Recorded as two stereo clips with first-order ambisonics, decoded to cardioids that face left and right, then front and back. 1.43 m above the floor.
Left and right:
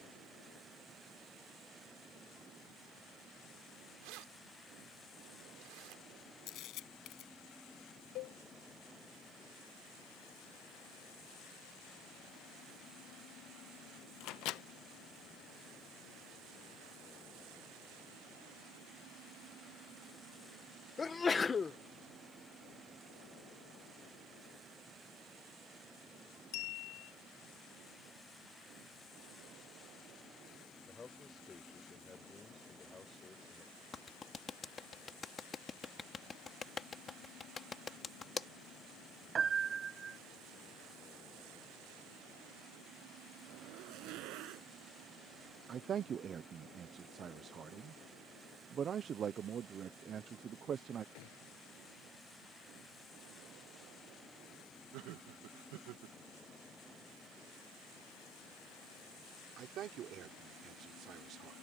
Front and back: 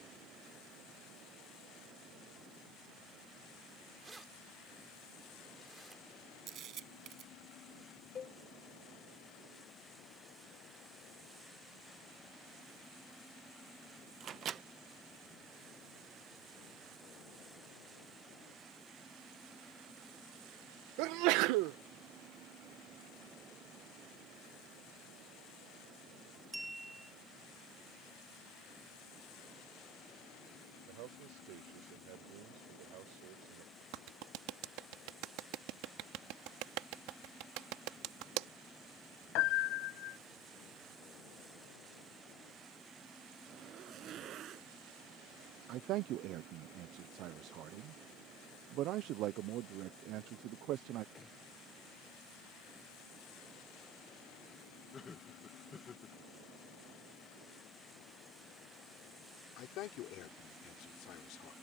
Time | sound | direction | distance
4.0 | keys jangling | 105° right | ?
6.5 | a camera shutter | 130° left | ?
8.2 | a cowbell | 65° left | ?
14.2 | a microwave | 120° left | ?
21.0 | a sneeze | 160° left | ?
26.5 | a clink | 95° left | ?
30.9 | a man speaking | 160° left | ?
33.9 | a clap | 160° left | ?
39.4 | a piano | 25° right | ?
43.5 | a zipper | 125° right | ?
45.7 | a man speaking | 150° right | ?
51.1 | a gunshot | 70° left | ?
54.9 | laughter | 70° right | ?
59.6 | a man speaking | 35° right | ?